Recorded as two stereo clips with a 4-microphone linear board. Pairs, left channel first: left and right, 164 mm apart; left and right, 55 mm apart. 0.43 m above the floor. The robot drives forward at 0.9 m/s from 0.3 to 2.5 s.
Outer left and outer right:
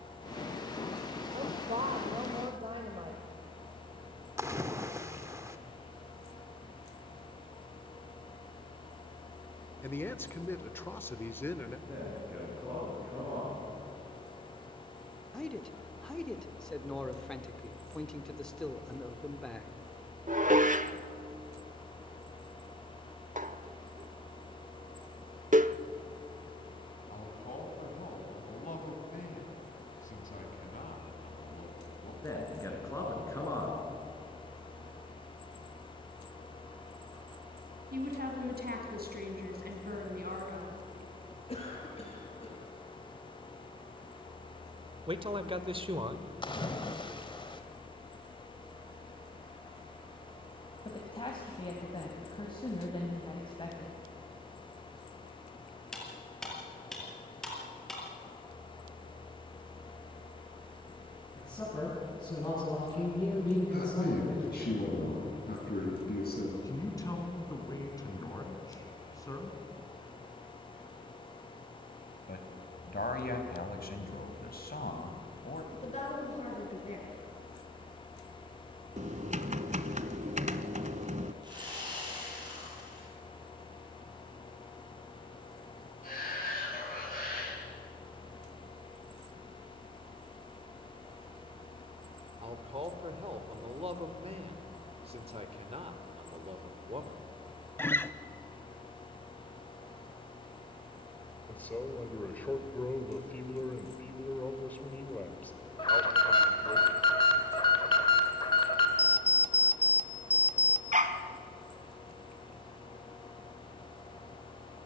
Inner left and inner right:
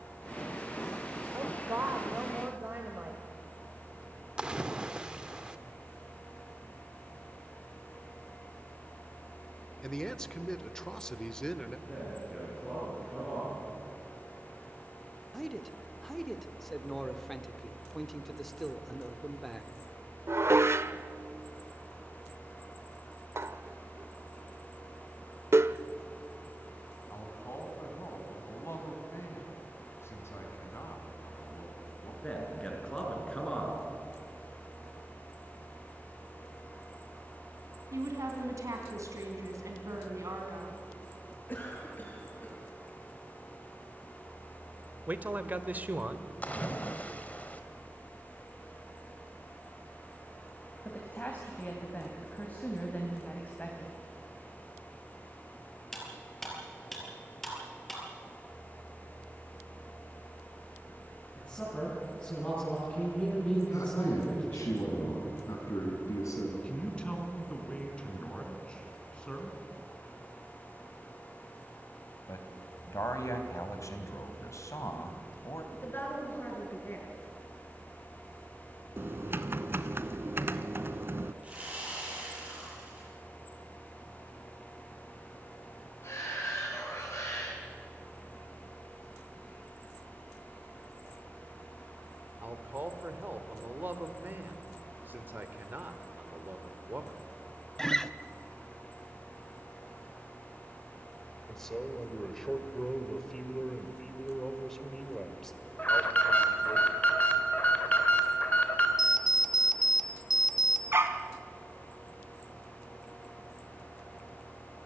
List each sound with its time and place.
1.3 s a woman speaking: 50° right (ahead or behind), 1.5 m; by 3.1 s 35° right (ahead or behind), 2.0 m
4.4 s a splash: 15° right (ahead or behind), 1.1 m
9.8 s a man speaking: 15° left (ahead or behind), 0.9 m
11.9 s a man speaking: 10° right (ahead or behind), 8 m
15.3 s a man speaking: 5° left (ahead or behind), 1.2 m
20.3 s dishes clattering: 55° right (ahead or behind), 0.7 m
27.1 s a man speaking: 55° left (ahead or behind), 4 m
32.2 s a man speaking: 20° left (ahead or behind), 5 m
37.9 s a woman speaking: 70° right (ahead or behind), 3.5 m
41.5 s a cough: 35° left (ahead or behind), 7.5 m
45.1 s a man speaking: 35° right (ahead or behind), 1.3 m
46.4 s a splash: 30° left (ahead or behind), 1.7 m
50.8 s a woman speaking: 30° left (ahead or behind), 2.5 m
55.9 s cutlery clinking: 5° left (ahead or behind), 5.5 m
61.4 s a man speaking: 25° left (ahead or behind), 10 m
63.7 s a man speaking: 75° left (ahead or behind), 4.5 m
66.6 s a man speaking: 20° left (ahead or behind), 4 m
72.3 s a man speaking: 70° left (ahead or behind), 3 m
75.7 s a woman speaking: 40° left (ahead or behind), 6.5 m
79.0 s typing on a keyboard: 45° right (ahead or behind), 0.9 m
81.4 s sawing: 30° right (ahead or behind), 7.5 m
86.0 s a shout: 55° left (ahead or behind), 4.5 m
92.4 s a man speaking: 40° right (ahead or behind), 1.7 m
97.8 s a guitar: 15° left (ahead or behind), 0.6 m
101.5 s a man speaking: 10° left (ahead or behind), 1.9 m
105.8 s an alarm: 30° left (ahead or behind), 2 m
109.0 s an alarm clock: 10° right (ahead or behind), 0.7 m
110.9 s a dog barking: 50° right (ahead or behind), 1.6 m